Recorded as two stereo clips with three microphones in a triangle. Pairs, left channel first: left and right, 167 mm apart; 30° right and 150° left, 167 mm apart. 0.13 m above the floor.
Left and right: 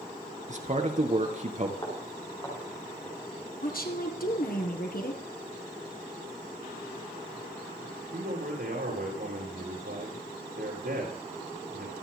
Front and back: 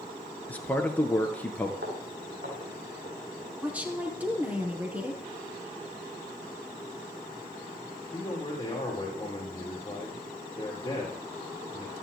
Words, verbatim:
As part of the work he published. What shall I do, Naomi repeated. You don't really are a white woman, he replied. They are dead.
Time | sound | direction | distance
0.5 | a man speaking | 105° right | 2.5 m
1.8 | footsteps | 155° left | 6 m
3.6 | a woman speaking | 70° left | 3.5 m
8.1 | a man speaking | 95° right | 6.5 m